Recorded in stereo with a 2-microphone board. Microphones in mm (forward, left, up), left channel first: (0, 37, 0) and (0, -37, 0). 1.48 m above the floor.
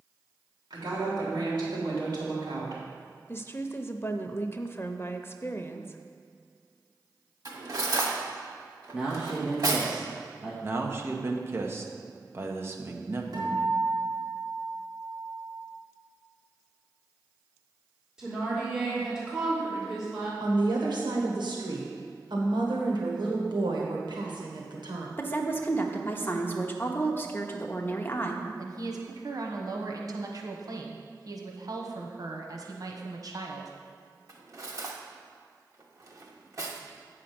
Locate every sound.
0.7 s a woman speaking: 80° right, 3.5 m
3.3 s a woman speaking: 35° left (ahead or behind), 0.5 m
7.5 s cutlery clinking: 60° right (ahead or behind), 1.4 m
8.9 s a man speaking: 15° right (ahead or behind), 1.2 m
10.6 s a man speaking: 35° right (ahead or behind), 1.0 m
13.3 s a guitar: 55° right (ahead or behind), 3.5 m
18.2 s a woman speaking: 10° right (ahead or behind), 3 m
20.4 s a woman speaking: 80° right, 1.5 m
25.2 s a woman speaking: 25° left (ahead or behind), 1.0 m
28.6 s a woman speaking: 55° right (ahead or behind), 1.0 m
34.3 s cutlery clinking: 50° right (ahead or behind), 1.0 m